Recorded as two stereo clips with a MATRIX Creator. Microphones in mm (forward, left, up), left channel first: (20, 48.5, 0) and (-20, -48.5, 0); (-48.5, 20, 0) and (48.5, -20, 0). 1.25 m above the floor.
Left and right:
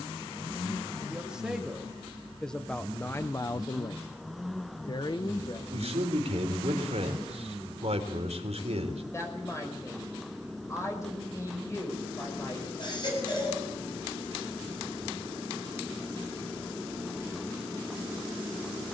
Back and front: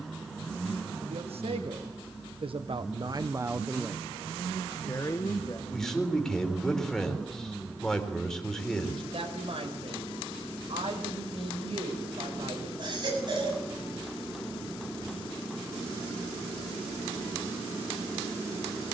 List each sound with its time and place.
1.1 s a man speaking: 30° right, 1.7 m; by 5.6 s 110° left, 1.4 m
5.7 s a man speaking: 115° right, 3.5 m
9.1 s a woman speaking: 5° left, 5.5 m
12.8 s a baby crying: 25° left, 8 m